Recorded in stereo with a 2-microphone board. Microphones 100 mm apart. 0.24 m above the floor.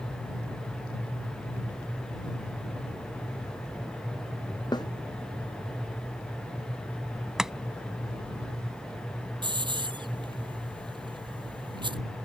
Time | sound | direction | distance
4.7 | a snare drum | 45° left (ahead or behind) | ?
7.4 | chopping | 5° right (ahead or behind) | ?
9.4 | a hiss | 60° right (ahead or behind) | ?